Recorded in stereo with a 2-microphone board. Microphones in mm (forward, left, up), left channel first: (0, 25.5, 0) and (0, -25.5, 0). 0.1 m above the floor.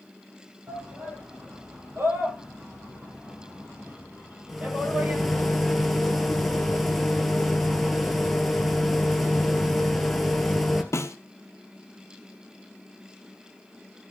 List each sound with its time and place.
0.7 s a shout: 60° right (ahead or behind), 4.5 m; by 5.3 s 30° right (ahead or behind), 3 m
4.5 s a rattle: centre (ahead or behind), 1.5 m
10.9 s a snare drum: 65° left (ahead or behind), 1.0 m